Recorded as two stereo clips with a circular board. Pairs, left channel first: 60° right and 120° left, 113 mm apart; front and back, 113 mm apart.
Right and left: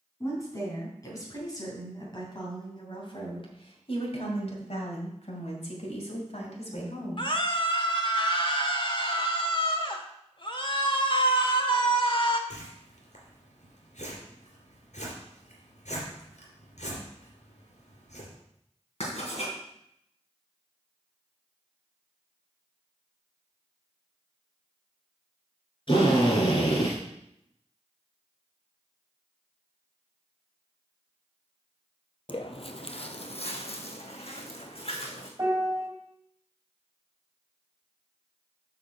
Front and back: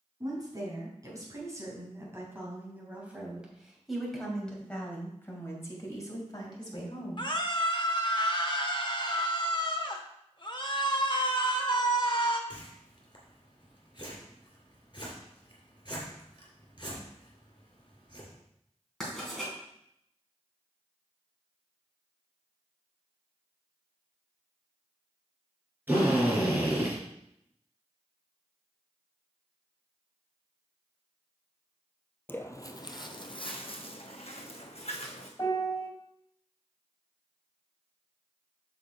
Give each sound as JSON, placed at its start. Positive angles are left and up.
{"t": 0.2, "sound": "a woman speaking", "azimuth_deg": -125, "distance_m": 3.5}
{"t": 7.2, "sound": "a scream", "azimuth_deg": -35, "distance_m": 1.0}
{"t": 12.5, "sound": "a whoosh", "azimuth_deg": -50, "distance_m": 2.5}
{"t": 19.0, "sound": "writing", "azimuth_deg": -90, "distance_m": 3.5}
{"t": 25.9, "sound": "a drill", "azimuth_deg": -105, "distance_m": 3.0}
{"t": 32.3, "sound": "footsteps", "azimuth_deg": -65, "distance_m": 0.6}
{"t": 35.4, "sound": "a piano", "azimuth_deg": 60, "distance_m": 1.5}